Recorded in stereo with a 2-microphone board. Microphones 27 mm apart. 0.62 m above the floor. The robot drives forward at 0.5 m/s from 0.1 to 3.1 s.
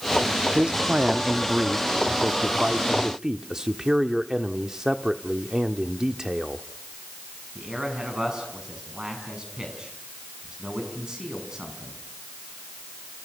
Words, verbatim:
His plan, in brief, was to fight and defeat a superior enemy separately and in detail. The air ahead of us was as black as pitch, as though it concealed something.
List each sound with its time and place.
0.6 s a man speaking: 30° right (ahead or behind), 0.7 m; by 6.7 s 20° right (ahead or behind), 1.1 m
7.5 s a man speaking: 30° right (ahead or behind), 7 m